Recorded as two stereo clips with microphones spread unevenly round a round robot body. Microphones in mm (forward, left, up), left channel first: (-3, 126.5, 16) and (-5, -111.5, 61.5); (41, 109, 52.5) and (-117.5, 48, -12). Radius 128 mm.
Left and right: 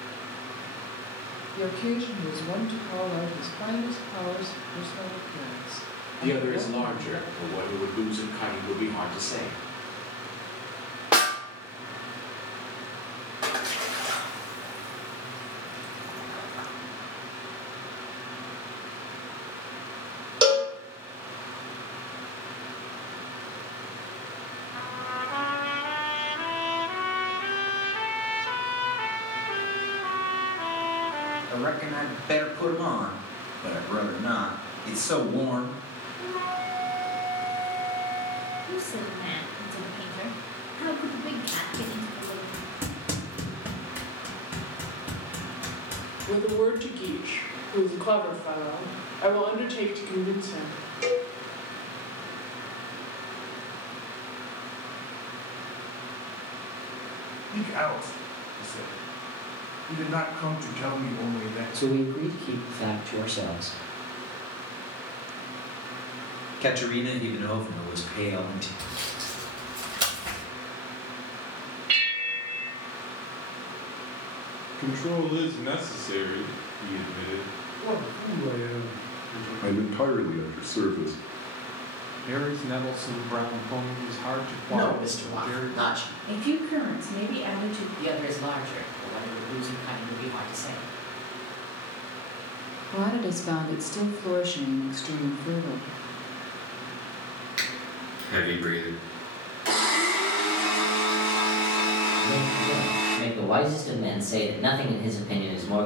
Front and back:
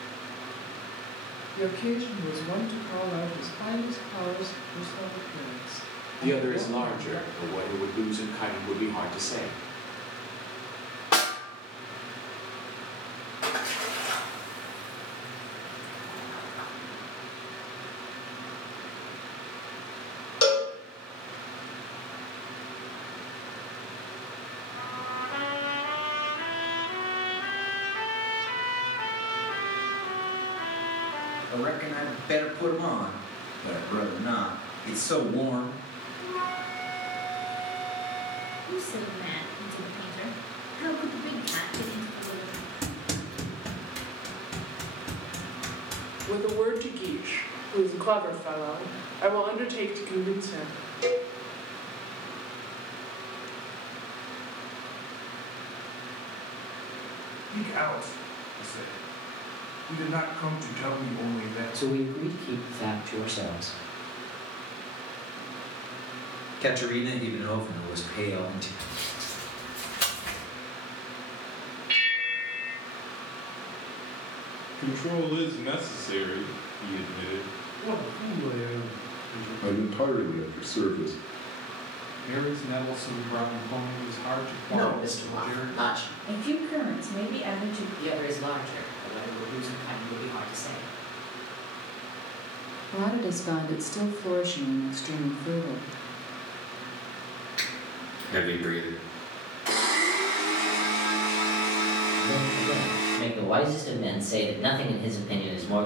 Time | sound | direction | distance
1.6 | a woman speaking | 55° left | 0.7 m
6.2 | a man speaking | 110° left | 0.9 m
11.1 | a snare drum | straight ahead | 1.5 m
13.4 | a splash | 15° right | 1.0 m
20.4 | a cowbell | 20° right | 0.8 m
24.7 | a trumpet | 5° right | 0.5 m
31.5 | a man speaking | 15° left | 1.5 m
36.2 | a flute | 40° right | 1.9 m
38.7 | a woman speaking | 45° left | 0.8 m
41.5 | tape being pulled | 175° left | 0.9 m
46.3 | a woman speaking | 145° left | 0.9 m
51.0 | a cowbell | 150° right | 0.7 m
57.5 | a man speaking | 25° left | 0.9 m
61.7 | a man speaking | 60° right | 1.4 m
66.6 | a man speaking | 50° left | 1.1 m
68.8 | sawing | 20° right | 0.7 m
71.9 | a bell | 95° right | 0.6 m
74.8 | a man speaking | 55° left | 0.6 m
77.8 | a man speaking | 5° right | 1.8 m
79.6 | a man speaking | 85° left | 0.7 m
82.2 | a man speaking | 10° left | 0.6 m
84.7 | a man speaking | 30° right | 1.3 m
86.3 | a woman speaking | 80° right | 0.9 m
88.0 | a man speaking | 35° right | 1.7 m
92.9 | a woman speaking | 115° left | 0.6 m
97.6 | breathing | 65° right | 1.6 m
99.7 | a blender | 50° right | 1.9 m
102.2 | a man speaking | 10° right | 1.3 m